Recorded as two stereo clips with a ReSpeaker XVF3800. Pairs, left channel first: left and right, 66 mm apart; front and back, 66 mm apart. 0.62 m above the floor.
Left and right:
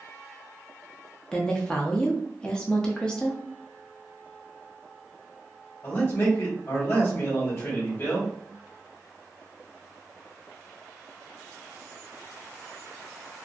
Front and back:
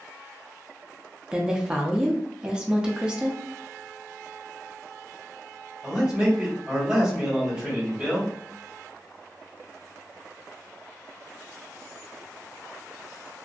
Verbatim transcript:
Then they follow you? Asked Monte Cristo. I'd like to make it our last meal on the Trinity, Bill.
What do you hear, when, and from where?
1.3 s a woman speaking: 135° left, 0.5 m
5.8 s a man speaking: 110° left, 1.5 m